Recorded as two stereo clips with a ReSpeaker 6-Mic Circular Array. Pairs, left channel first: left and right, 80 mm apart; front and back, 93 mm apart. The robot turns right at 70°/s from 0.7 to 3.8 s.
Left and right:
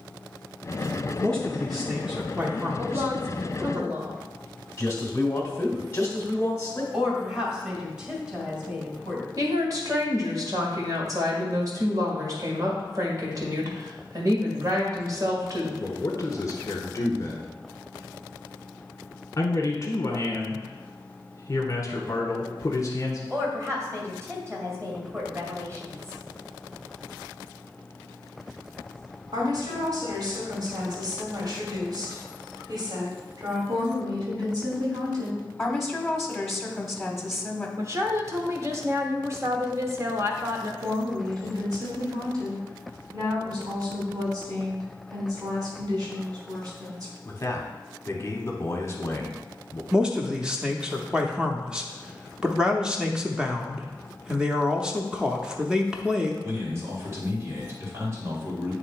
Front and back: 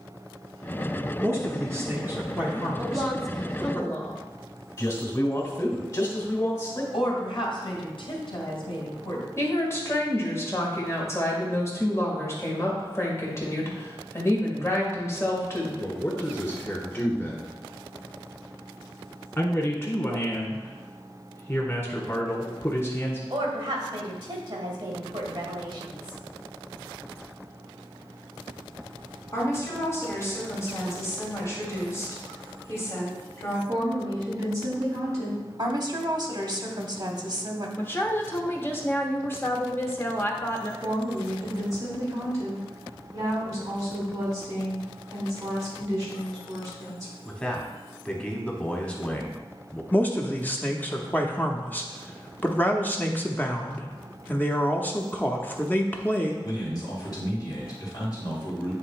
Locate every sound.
1.2 s a man speaking: 150° left, 1.1 m; by 3.8 s 30° right, 1.1 m
2.8 s a woman speaking: 120° right, 1.0 m; by 4.2 s 50° right, 1.0 m
4.8 s a man speaking: 25° left, 2 m
6.9 s a woman speaking: 10° right, 2.5 m
9.4 s a woman speaking: 55° right, 1.9 m
15.8 s a man speaking: 55° left, 1.4 m
19.4 s a man speaking: 55° left, 1.2 m
23.3 s a woman speaking: 145° right, 2 m
29.3 s a woman speaking: 60° right, 2 m
33.7 s a woman speaking: 125° right, 3.5 m
35.6 s a woman speaking: 175° left, 0.9 m
37.8 s a woman speaking: 55° right, 1.0 m
40.8 s a woman speaking: 125° right, 3.5 m
47.2 s a man speaking: 65° left, 1.1 m
49.9 s a man speaking: 30° right, 0.7 m
56.4 s a man speaking: 40° right, 2.5 m